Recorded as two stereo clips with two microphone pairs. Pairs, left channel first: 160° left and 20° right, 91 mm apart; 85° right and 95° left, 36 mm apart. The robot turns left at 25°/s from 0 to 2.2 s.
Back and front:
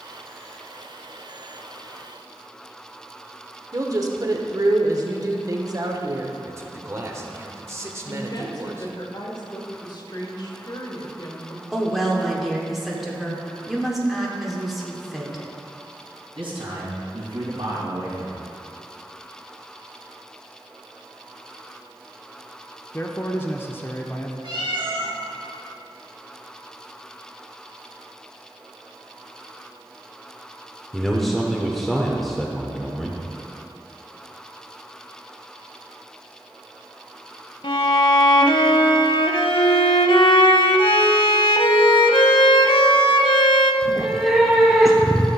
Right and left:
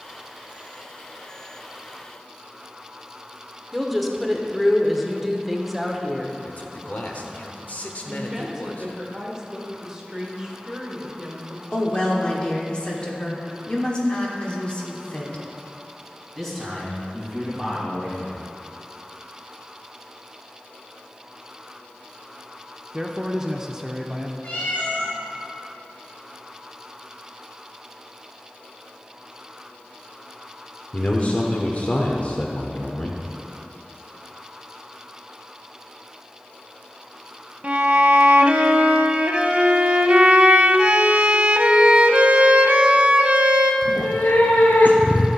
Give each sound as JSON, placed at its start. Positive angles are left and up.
{"t": 3.7, "sound": "a woman speaking", "azimuth_deg": 5, "distance_m": 1.0}
{"t": 6.5, "sound": "a man speaking", "azimuth_deg": -65, "distance_m": 1.1}
{"t": 8.0, "sound": "a woman speaking", "azimuth_deg": 165, "distance_m": 1.4}
{"t": 11.7, "sound": "a woman speaking", "azimuth_deg": -105, "distance_m": 1.4}
{"t": 16.4, "sound": "a man speaking", "azimuth_deg": -5, "distance_m": 3.0}
{"t": 22.9, "sound": "a man speaking", "azimuth_deg": 145, "distance_m": 0.8}
{"t": 24.4, "sound": "a cat meowing", "azimuth_deg": -50, "distance_m": 3.0}
{"t": 30.9, "sound": "a man speaking", "azimuth_deg": -110, "distance_m": 1.0}
{"t": 37.6, "sound": "a violin", "azimuth_deg": 145, "distance_m": 0.5}
{"t": 43.8, "sound": "a cat meowing", "azimuth_deg": -105, "distance_m": 1.1}